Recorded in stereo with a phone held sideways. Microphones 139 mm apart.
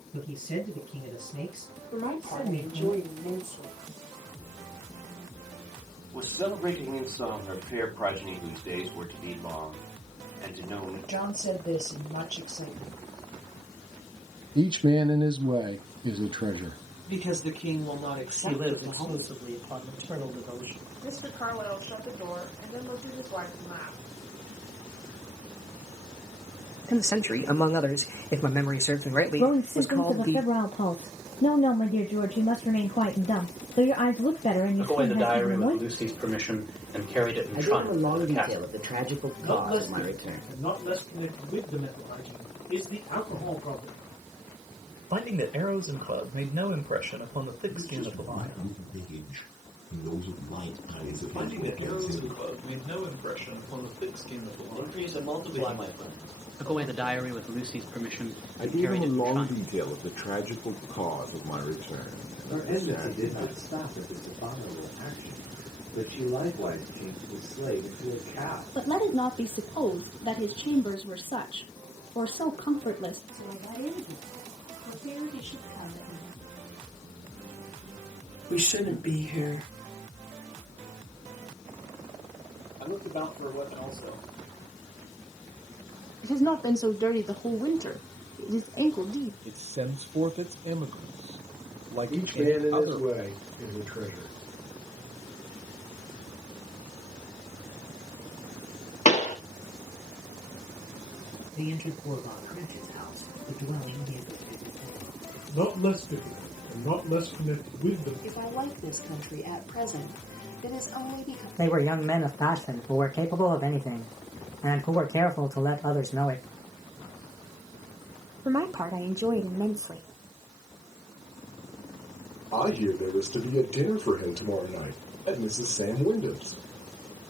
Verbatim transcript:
But he said to the king of the snakes, "For my part, I enjoy it immensely." Was celebrating in song her fair progeny whose days were to be long, and to know. John said this in much excitement. Each man in his way is a treasure. Because the king will not accept it exclusively upon maternal devotion. Mister Carlyle shut the door and then looked at his wife and laughed. tenth century, among others, if my memory serves me rightly, Growing was called of a the... febrile pulse. No, no, my dear George, you must remain quiet and dumb, so your eyes look better and you took away the diary with Lucy's permission and carried it in I trunk. I gave a long detail of the tragical cause of my return. Not less connected with the metallurgy is the alcohol problem. Finding that arrows and clubs made no impression upon the thick skin of the lion. Finding that arrows and clubs made no impression upon the thick skin of the lion. Increase and multiply, my friend. Took away the diary with Lucy's permission. I gave him a long detail of the tragical cause of my return. Her enmity did not stop at this abominable action, but she likewise changed the slave into a cow. But let it not be supposed that his chambers were such, or so comfortless. So that is it. For fear he should come at me. We shouldn't be here. I looked about for a weapon also. It has not been so dirty the whole winter. It is ankle deep. It sends forth its immigrants. Like each man in his way is a treasure. They entered poor Von Cratchit's house. The dwelling gave a vivid name. Not less vivid, and not less connected with them. If I like this country at present, then it's only because... They were young men of passion who were capable of anything, and who were careful to let others know it. For my part, I enjoy it immensely. I hear there is to be a dinner for him tomorrow night at Missus Sam Wyndham's.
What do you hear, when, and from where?
0.1 s a man speaking: 90° left, 5.5 m
1.9 s a woman speaking: 60° left (ahead or behind), 4.5 m
6.1 s a man speaking: 20° left (ahead or behind), 4 m
11.1 s a woman speaking: 70° left (ahead or behind), 7 m
14.6 s a man speaking: 35° right (ahead or behind), 0.7 m
17.1 s a woman speaking: 60° left (ahead or behind), 6.5 m
18.4 s a man speaking: 15° right (ahead or behind), 1.8 m
21.0 s a woman speaking: 25° left (ahead or behind), 3.5 m
26.9 s a man speaking: 20° left (ahead or behind), 0.8 m
29.4 s a woman speaking: 55° left (ahead or behind), 0.6 m
34.8 s a man speaking: 10° left (ahead or behind), 3 m
37.5 s a man speaking: 75° right (ahead or behind), 0.8 m
39.4 s a man speaking: 60° left (ahead or behind), 5 m
45.1 s a man speaking: 65° right (ahead or behind), 0.9 m
47.7 s a man speaking: 85° left, 6 m
51.3 s a man speaking: 55° left (ahead or behind), 4 m
54.7 s a man speaking: 50° left (ahead or behind), 4.5 m
56.6 s a man speaking: 5° right (ahead or behind), 1.0 m
58.6 s a man speaking: 50° left (ahead or behind), 0.8 m
62.5 s a man speaking: 70° left (ahead or behind), 2.5 m
68.8 s a woman speaking: 40° left (ahead or behind), 1.2 m
73.3 s a woman speaking: 50° left (ahead or behind), 6 m
78.5 s a woman speaking: 80° left, 3 m
82.8 s a man speaking: 85° left, 6 m
86.2 s a woman speaking: 25° left (ahead or behind), 1.0 m
89.5 s a man speaking: 50° right (ahead or behind), 0.7 m
92.1 s a man speaking: 10° right (ahead or behind), 3.5 m
99.0 s a pop: 60° left (ahead or behind), 1.1 m
101.5 s a man speaking: 75° left (ahead or behind), 4.5 m
105.5 s a man speaking: 85° left, 1.4 m
108.2 s a woman speaking: 75° left (ahead or behind), 1.3 m
111.6 s a man speaking: 25° left (ahead or behind), 1.2 m
118.5 s a woman speaking: 25° right (ahead or behind), 0.8 m
122.5 s a man speaking: 50° left (ahead or behind), 3.5 m